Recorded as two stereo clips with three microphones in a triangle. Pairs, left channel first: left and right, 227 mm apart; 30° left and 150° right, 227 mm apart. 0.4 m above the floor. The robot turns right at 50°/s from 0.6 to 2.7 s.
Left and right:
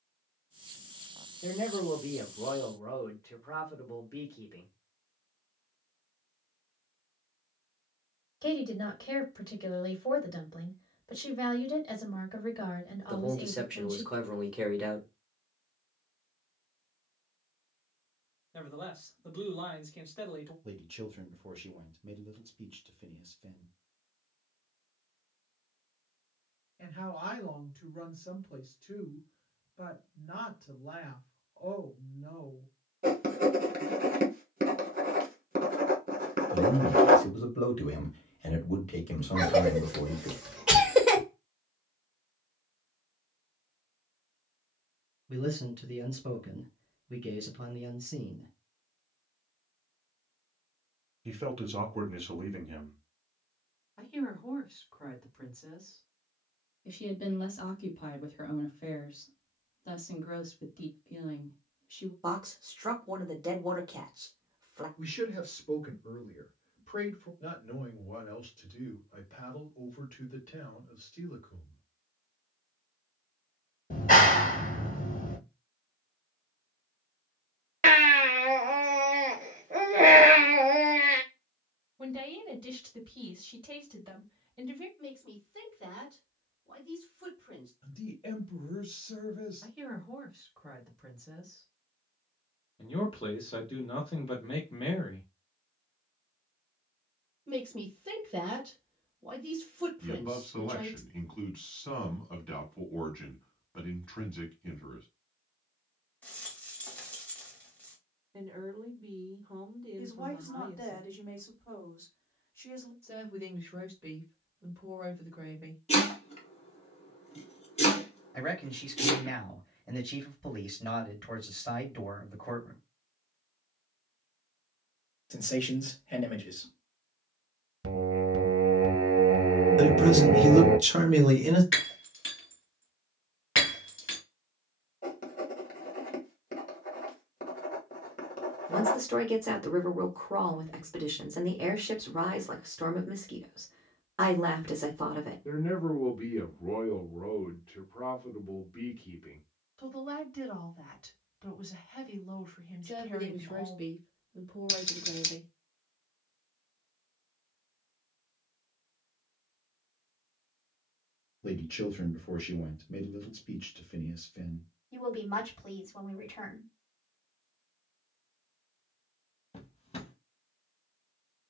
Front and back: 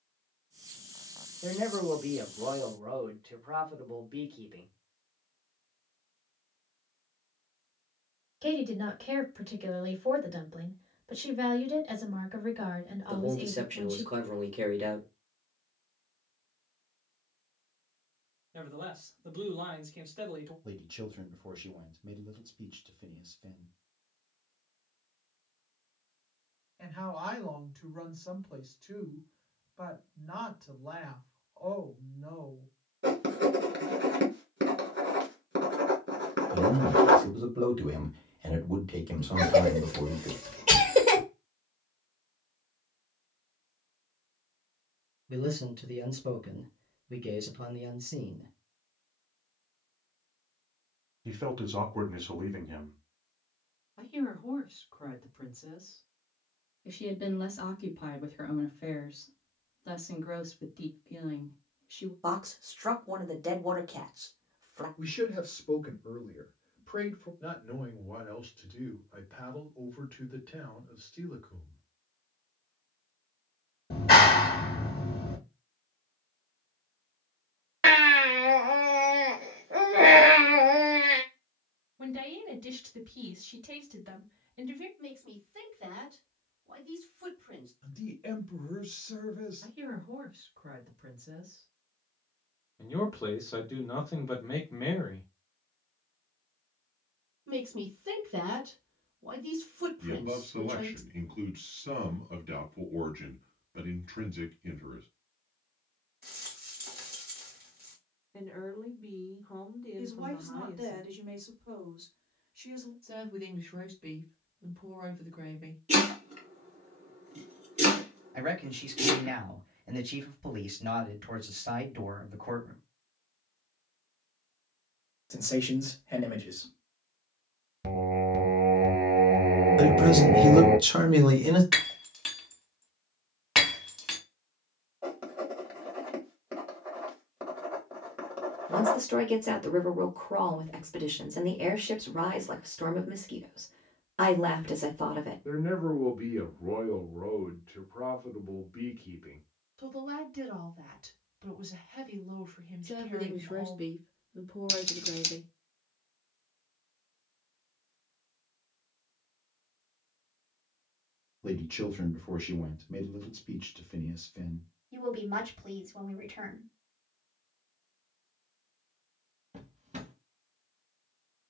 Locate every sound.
1.4 s a man speaking: 95° left, 0.9 m; by 4.7 s 160° left, 0.9 m
8.4 s a woman speaking: 160° left, 1.8 m
13.1 s a man speaking: 175° right, 1.3 m
18.5 s a man speaking: 170° left, 1.3 m
20.6 s a man speaking: 105° right, 0.9 m
26.8 s a woman speaking: 120° left, 1.5 m
33.0 s writing: 135° right, 1.1 m
36.5 s a man speaking: 145° left, 1.4 m
39.4 s a cough: 175° right, 1.4 m
45.3 s a man speaking: 140° right, 1.2 m
51.2 s a man speaking: 100° right, 1.0 m
54.0 s a woman speaking: 10° left, 1.5 m
56.9 s a woman speaking: 50° left, 1.2 m
62.2 s a woman speaking: 115° right, 1.0 m
65.0 s a man speaking: 55° left, 1.4 m
67.4 s a man speaking: 110° left, 1.4 m
73.9 s a clap: 50° left, 0.8 m
77.8 s a baby crying: 145° right, 0.8 m
82.0 s a woman speaking: 155° right, 2 m
85.0 s a woman speaking: 160° left, 2.5 m
87.8 s a woman speaking: 40° left, 1.1 m
89.6 s a woman speaking: 175° left, 2 m
92.8 s a man speaking: 85° left, 0.9 m
97.5 s a woman speaking: 150° right, 2 m
100.0 s a man speaking: 175° left, 2 m
106.2 s a rattle: 175° left, 1.2 m
108.3 s a woman speaking: 40° right, 1.3 m
110.0 s a woman speaking: 170° left, 1.9 m
113.0 s a woman speaking: 165° right, 1.6 m
115.9 s chopping: 155° left, 1.2 m
118.3 s a man speaking: 175° left, 2 m
125.3 s a man speaking: 95° left, 0.9 m
127.8 s singing: 105° right, 0.5 m
129.8 s a man speaking: 100° right, 0.9 m
131.7 s breaking glass: 120° left, 1.2 m
135.0 s writing: 130° left, 1.4 m
138.7 s a woman speaking: 160° right, 1.1 m
145.4 s a man speaking: 95° left, 1.5 m
149.8 s a woman speaking: 175° left, 2.5 m
152.8 s a woman speaking: 160° right, 1.5 m
154.7 s scissors: 85° left, 0.6 m
161.4 s a man speaking: 115° left, 1.1 m
164.9 s a woman speaking: 165° left, 2.5 m
169.5 s a drawer: 155° left, 0.7 m